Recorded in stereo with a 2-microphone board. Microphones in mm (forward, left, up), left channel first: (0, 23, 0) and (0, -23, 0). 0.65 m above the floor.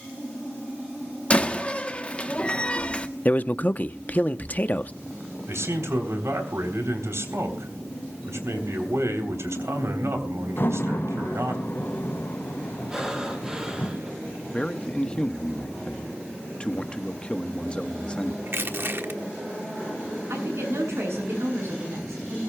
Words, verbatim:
There was Mukoki, peeling potatoes. They seem to have evaporated into smoke, which may be a way which is common enough among Eastern Kiriaki. Very inhuman, to want to go killing one's own descendants. I could get no trace of the owners of the nest.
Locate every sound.
1.3 s a door slam: 25° left (ahead or behind), 0.9 m
3.2 s a man speaking: 35° left (ahead or behind), 0.7 m
5.5 s a man speaking: 80° right, 3 m
10.6 s a door slam: 50° left (ahead or behind), 3.5 m
12.9 s breathing: 20° right (ahead or behind), 5 m
14.5 s a man speaking: 20° left (ahead or behind), 0.9 m
18.5 s crushing: 55° right (ahead or behind), 1.0 m
20.3 s a woman speaking: 75° right (ahead or behind), 8.5 m